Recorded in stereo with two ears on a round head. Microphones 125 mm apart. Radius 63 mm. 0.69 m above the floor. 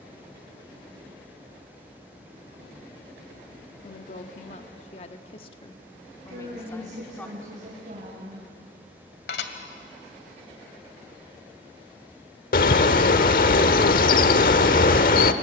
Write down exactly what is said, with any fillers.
When the girl came up, she either kissed her or made a sign of prophecy.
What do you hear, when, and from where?
3.8 s a woman speaking: 60° left (ahead or behind), 1.5 m; by 7.3 s 10° left (ahead or behind), 1.9 m
6.3 s a woman speaking: 60° right (ahead or behind), 4 m
9.3 s dishes clattering: 85° left, 2.5 m
12.5 s a bird: 65° left (ahead or behind), 1.2 m